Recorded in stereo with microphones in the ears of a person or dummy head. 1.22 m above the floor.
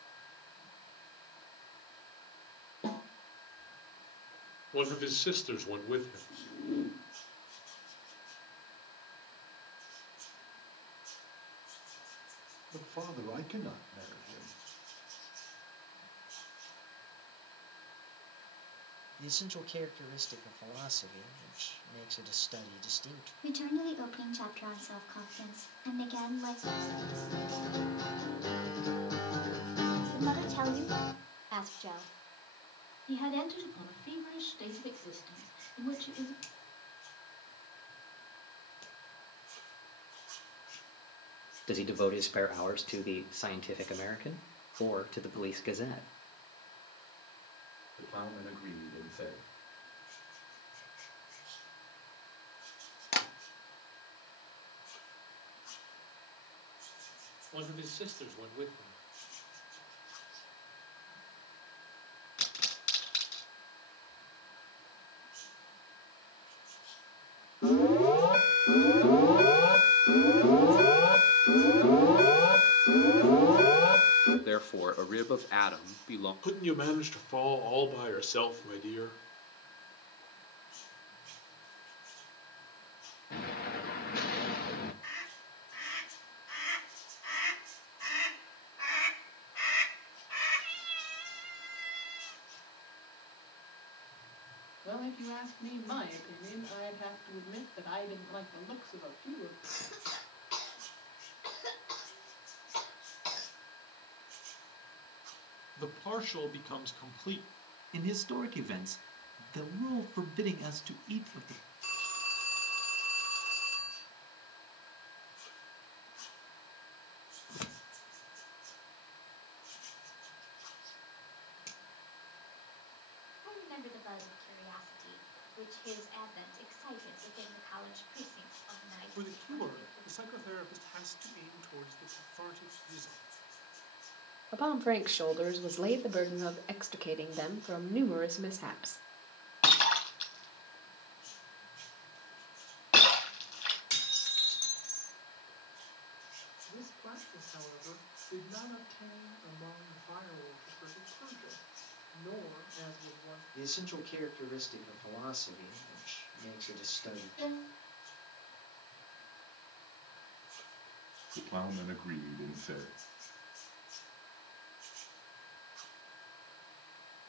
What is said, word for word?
One of his sisters went with him. But Father, I cannot know him. The essential characteristic of philosophy, which makes it a study distinct. Return to the opening chapter on self-confidence, and again, let's... Did Mother tell you? Asked Joe. He had entered upon a feverish state of existence in which it was... Does he devote his spare hours to the Scientific American or to the Police Gazette? The plowman agreed and said, one of his sisters went with him. Therefore, a rib of Adam belonged. Couldn't you manage to fall all by yourself, my dear? Well, if you ask me my opinion, I'd have to admit that I didn't like the looks of a few of them. The partial becomes complete. In historic events, the rule forbidding us to eat of the... I remember the buzz of curiosity, which his advent excited within the college precincts of night. For the cure, the psychotherapist has to aim towards the cathartic result. Upon Frank's shoulders was laid the burden of extricating them from numerous mishaps. This practice, however, did not obtain among the fire worshippers of Persia, nor, as was once... The essential characteristic of philosophy, which makes it a study. The plowman agreed and said,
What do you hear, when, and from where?
2.8 s a snare drum: 50° left (ahead or behind), 4.5 m
4.7 s a man speaking: 55° left (ahead or behind), 1.2 m
6.3 s a whoosh: 65° left (ahead or behind), 1.2 m
12.7 s a man speaking: 30° right (ahead or behind), 1.5 m
19.2 s a man speaking: 30° right (ahead or behind), 0.6 m
23.4 s a woman speaking: 70° left (ahead or behind), 2.0 m
26.6 s a guitar: 25° left (ahead or behind), 0.6 m
30.1 s a woman speaking: 20° right (ahead or behind), 0.7 m
33.1 s a woman speaking: 65° left (ahead or behind), 4 m
36.4 s a finger snap: 75° left (ahead or behind), 2 m
41.7 s a man speaking: 45° left (ahead or behind), 0.8 m
48.0 s a man speaking: 85° left, 3.5 m
53.1 s tapping: 50° left (ahead or behind), 0.9 m
57.5 s a man speaking: 35° right (ahead or behind), 1.4 m
62.4 s a pop: 80° left, 5 m
67.6 s an alarm: 55° left (ahead or behind), 4.5 m
74.5 s a man speaking: 60° left (ahead or behind), 0.5 m
76.4 s a man speaking: 40° left (ahead or behind), 0.9 m
83.3 s an explosion: 50° left (ahead or behind), 0.6 m
85.0 s a scream: 80° left, 5.5 m
90.6 s a cat meowing: 5° right (ahead or behind), 0.8 m
94.8 s a woman speaking: 90° left, 3.5 m
99.6 s a cough: 70° left (ahead or behind), 1.6 m
105.8 s a man speaking: 30° left (ahead or behind), 1.4 m
107.9 s a man speaking: 75° right (ahead or behind), 1.0 m
111.8 s a phone ringing: 80° left, 3.5 m
117.5 s tearing paper: 75° left (ahead or behind), 0.6 m
121.7 s a finger snap: 55° left (ahead or behind), 2 m
123.4 s a woman speaking: 80° left, 5 m
129.2 s a man speaking: 70° right (ahead or behind), 1.0 m
134.5 s a woman speaking: 10° right (ahead or behind), 0.7 m
139.6 s breaking glass: 50° left (ahead or behind), 4.5 m
143.9 s dishes clattering: 70° left (ahead or behind), 3 m
146.7 s a woman speaking: 85° left, 4 m
153.5 s a man speaking: 85° left, 3.5 m
157.4 s a violin: 50° left (ahead or behind), 4 m
161.3 s a man speaking: 55° right (ahead or behind), 0.9 m